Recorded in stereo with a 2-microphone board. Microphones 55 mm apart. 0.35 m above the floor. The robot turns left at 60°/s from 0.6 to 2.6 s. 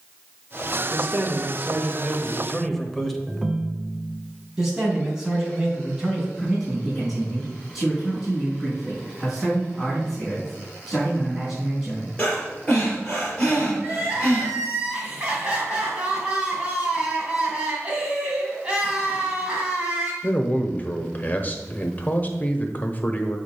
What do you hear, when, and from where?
0.9 s a man speaking: 85° right, 1.1 m; by 3.2 s 170° left, 1.1 m
3.3 s a ringtone: centre (ahead or behind), 0.7 m
4.6 s a man speaking: 10° right (ahead or behind), 2.5 m
6.4 s a man speaking: centre (ahead or behind), 3.5 m
12.2 s breathing: 20° left (ahead or behind), 3.5 m
13.8 s crying: 20° right (ahead or behind), 2.5 m
20.2 s a man speaking: 35° left (ahead or behind), 0.9 m